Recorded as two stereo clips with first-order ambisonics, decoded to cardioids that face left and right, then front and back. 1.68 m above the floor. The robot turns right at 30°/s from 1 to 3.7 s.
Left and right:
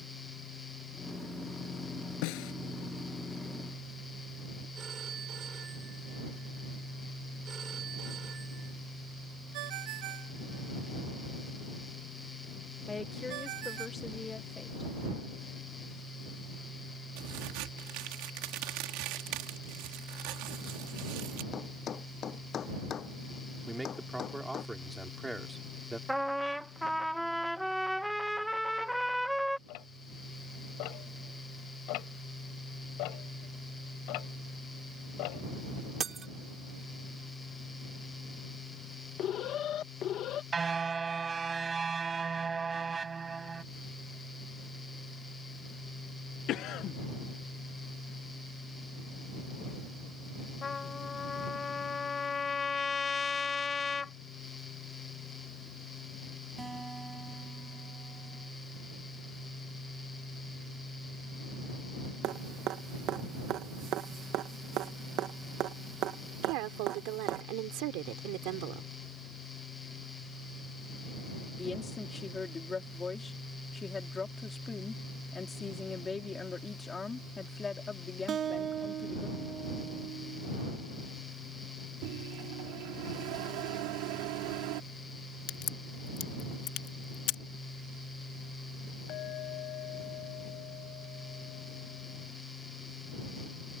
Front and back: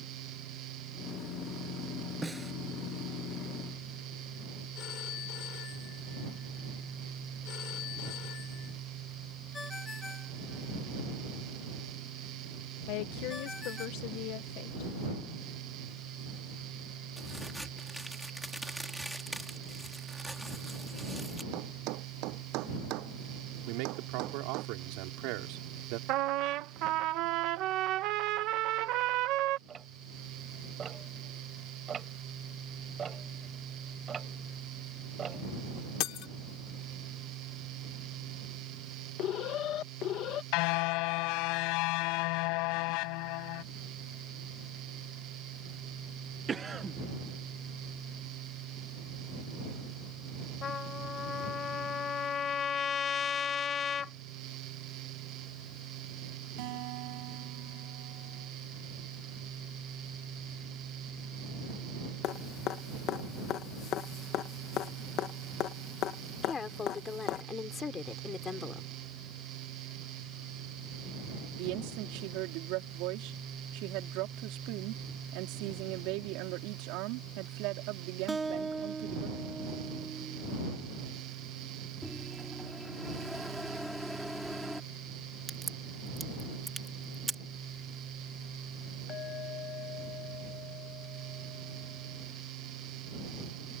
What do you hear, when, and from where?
2.2 s a snare drum: 95° left; by 2.5 s 105° left
4.8 s a phone ringing: 35° right
9.5 s a ringtone: 80° right
12.9 s a woman speaking: 15° left
17.2 s a crack: 95° right
21.5 s a thud: 150° left
23.7 s a man speaking: 175° right
26.1 s a trumpet: straight behind
29.7 s ticking: 115° left
36.0 s breaking glass: 25° right
39.2 s an alarm: 45° left
40.5 s a car horn: 15° right
46.5 s a cough: 120° left
50.6 s a trumpet: 40° left
56.6 s a guitar: 170° right
62.2 s dripping: 50° right
66.4 s a woman speaking: 75° right
71.6 s a woman speaking: 165° left
78.3 s a guitar: 120° right
82.0 s a microwave: 90° right
85.5 s a crack: 105° left
89.1 s a clink: 55° left